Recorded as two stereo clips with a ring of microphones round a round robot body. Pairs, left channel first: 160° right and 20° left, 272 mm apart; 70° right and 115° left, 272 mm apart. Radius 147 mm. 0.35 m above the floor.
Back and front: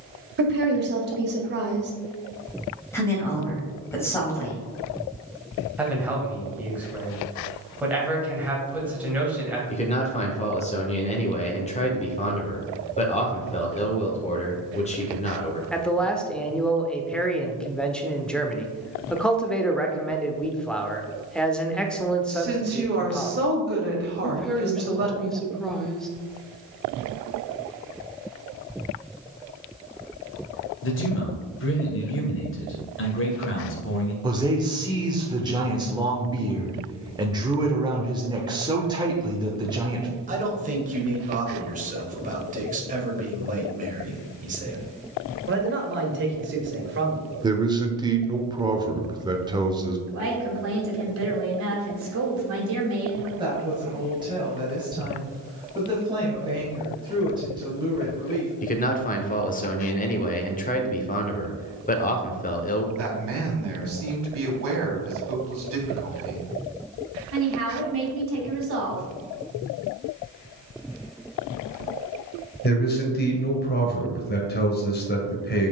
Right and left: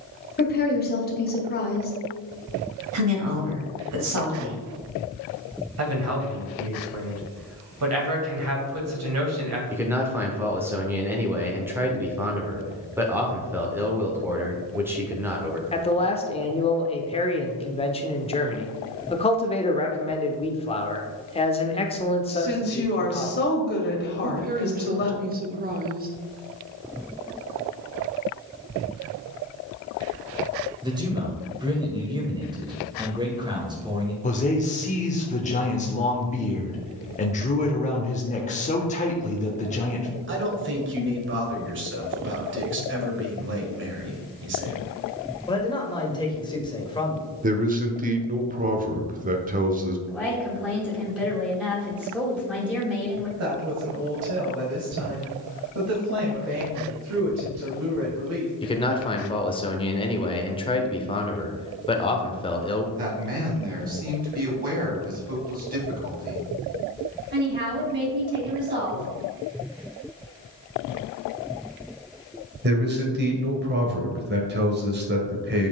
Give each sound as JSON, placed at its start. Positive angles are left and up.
{"t": 0.4, "sound": "a woman speaking", "azimuth_deg": -20, "distance_m": 1.8}
{"t": 2.9, "sound": "a woman speaking", "azimuth_deg": 125, "distance_m": 2.5}
{"t": 5.8, "sound": "a man speaking", "azimuth_deg": 105, "distance_m": 2.5}
{"t": 9.7, "sound": "a man speaking", "azimuth_deg": -175, "distance_m": 1.3}
{"t": 15.7, "sound": "a man speaking", "azimuth_deg": -75, "distance_m": 1.0}
{"t": 22.3, "sound": "a woman speaking", "azimuth_deg": -20, "distance_m": 1.8}
{"t": 24.2, "sound": "a woman speaking", "azimuth_deg": 115, "distance_m": 0.9}
{"t": 30.8, "sound": "a man speaking", "azimuth_deg": 180, "distance_m": 2.0}
{"t": 34.2, "sound": "a man speaking", "azimuth_deg": -35, "distance_m": 1.0}
{"t": 40.3, "sound": "a man speaking", "azimuth_deg": 80, "distance_m": 1.8}
{"t": 45.5, "sound": "a man speaking", "azimuth_deg": 0, "distance_m": 1.8}
{"t": 47.4, "sound": "a man speaking", "azimuth_deg": 85, "distance_m": 1.0}
{"t": 50.1, "sound": "a woman speaking", "azimuth_deg": 25, "distance_m": 2.0}
{"t": 53.4, "sound": "a woman speaking", "azimuth_deg": 95, "distance_m": 1.8}
{"t": 58.6, "sound": "a man speaking", "azimuth_deg": -125, "distance_m": 1.1}
{"t": 63.0, "sound": "a man speaking", "azimuth_deg": 55, "distance_m": 2.5}
{"t": 67.3, "sound": "a woman speaking", "azimuth_deg": 60, "distance_m": 3.0}
{"t": 72.6, "sound": "a man speaking", "azimuth_deg": 155, "distance_m": 1.8}